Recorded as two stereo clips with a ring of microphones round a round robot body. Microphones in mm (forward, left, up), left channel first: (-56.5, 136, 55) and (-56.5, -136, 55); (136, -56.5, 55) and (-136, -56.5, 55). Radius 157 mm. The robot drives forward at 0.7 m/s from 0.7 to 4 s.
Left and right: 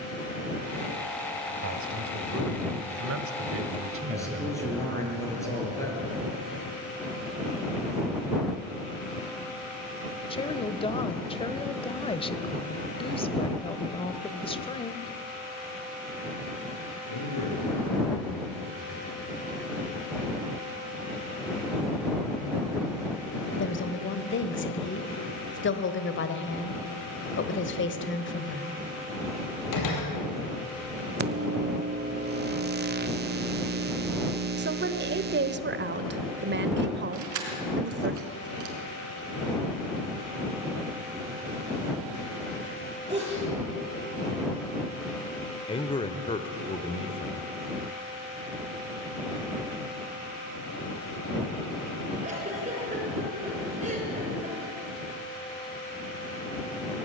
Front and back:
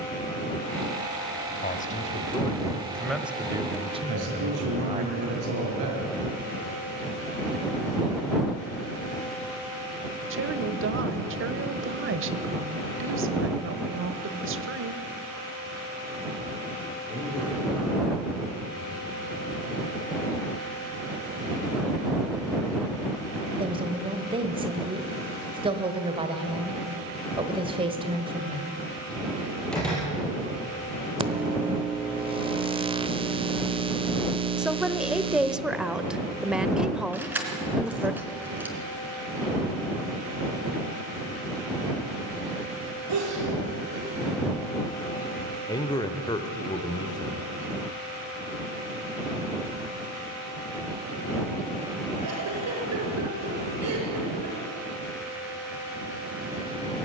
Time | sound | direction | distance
1.6 | a man speaking | 50° right | 2 m
4.1 | a man speaking | 170° left | 6 m
10.3 | a woman speaking | 155° left | 1.3 m
17.1 | a man speaking | 85° left | 8.5 m
23.6 | a woman speaking | 115° left | 1.9 m
29.7 | a door slam | 85° left | 6 m
31.2 | a microwave | 120° right | 1.1 m
34.6 | a woman speaking | 95° right | 1.2 m
37.1 | keys jangling | 95° right | 4 m
43.1 | a sneeze | 165° right | 9 m
45.7 | a man speaking | 50° left | 1.3 m
52.2 | a giggle | 155° right | 8 m